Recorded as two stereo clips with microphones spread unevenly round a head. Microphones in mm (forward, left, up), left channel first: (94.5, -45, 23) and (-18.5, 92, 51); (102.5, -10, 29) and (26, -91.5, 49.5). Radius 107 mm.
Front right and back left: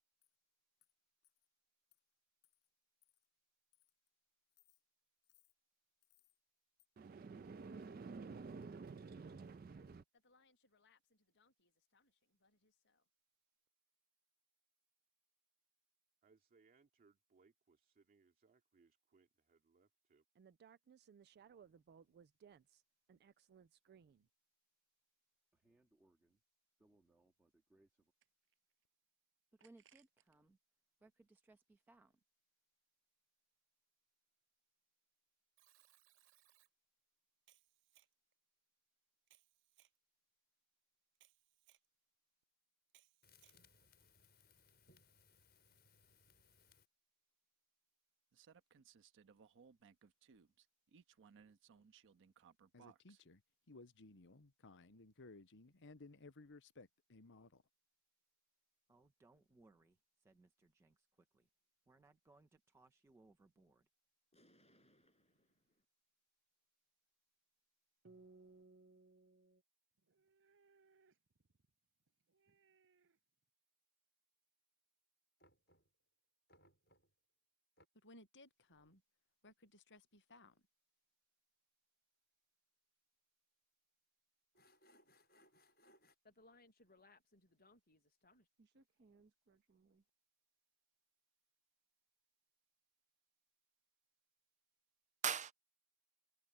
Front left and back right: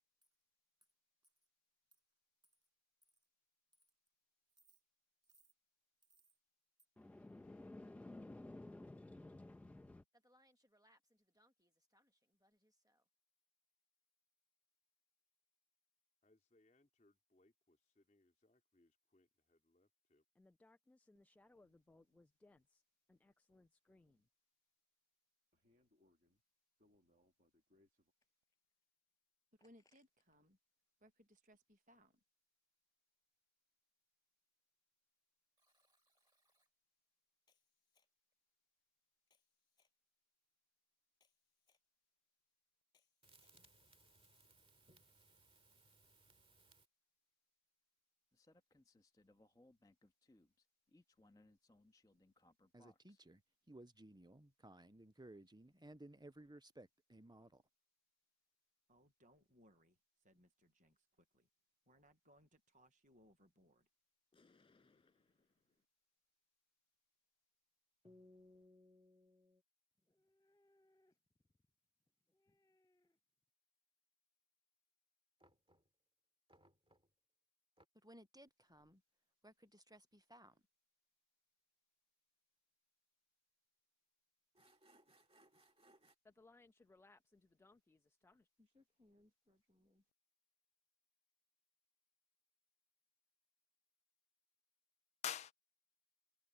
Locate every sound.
0.2 s a dropped coin: 95° right
7.0 s a sliding door: 135° left
10.1 s a woman speaking: 75° right
16.2 s a man speaking: 90° left
20.4 s a woman speaking: 115° left
25.5 s a man speaking: 150° right
28.2 s crushing: 120° left
29.5 s a woman speaking: 150° right
35.6 s a buzzer: 160° left
37.5 s a camera shutter: 115° left
43.2 s a thud: 100° right
48.3 s a man speaking: 120° left
52.7 s a man speaking: 75° right
58.9 s a man speaking: 150° right
64.3 s an explosion: 5° left
68.0 s a guitar: 165° left
69.9 s a cat meowing: 120° left
75.4 s knocking: 95° right
78.0 s a woman speaking: 75° right
84.5 s sawing: 100° right
86.2 s a woman speaking: 20° right
88.6 s a woman speaking: 165° left
95.2 s a clap: 75° left